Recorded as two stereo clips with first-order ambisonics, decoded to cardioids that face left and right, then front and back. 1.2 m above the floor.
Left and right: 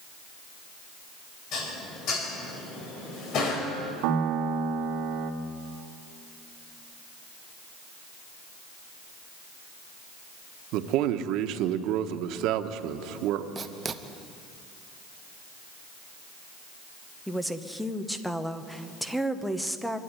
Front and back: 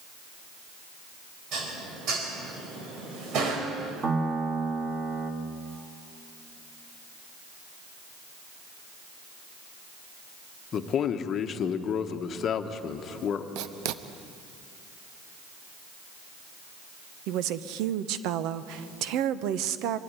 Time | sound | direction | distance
1.5 | dishes clattering | 135° left | 4 m
4.0 | a piano | 110° right | 2.5 m
10.7 | a man speaking | 60° right | 1.0 m
13.6 | writing | 160° right | 0.8 m
17.3 | a woman speaking | straight behind | 0.9 m